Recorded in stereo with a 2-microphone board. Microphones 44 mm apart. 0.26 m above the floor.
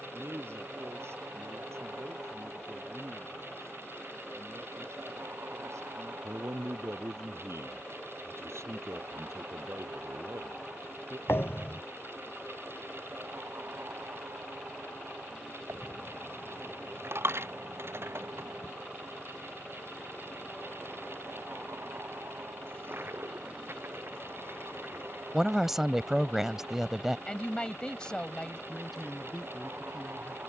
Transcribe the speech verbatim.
Lazy is not too late for me to go anywhere. And yet each podcast I wonder that isn't he to sneak up and take a bite of the road. One of our Sunday programs the other day. And you may think so, ladies and gentlemen, the beat room.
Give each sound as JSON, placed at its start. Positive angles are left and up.
{"t": 0.1, "sound": "a man speaking", "side_deg": -55}
{"t": 6.2, "sound": "a man speaking", "side_deg": -70}
{"t": 11.3, "sound": "a thud", "side_deg": 55}
{"t": 15.7, "sound": "a dropped coin", "side_deg": -60}
{"t": 22.7, "sound": "a toilet flushing", "side_deg": -55}
{"t": 25.3, "sound": "a woman speaking", "side_deg": -10}
{"t": 27.3, "sound": "a woman speaking", "side_deg": 20}
{"t": 28.7, "sound": "a man speaking", "side_deg": 0}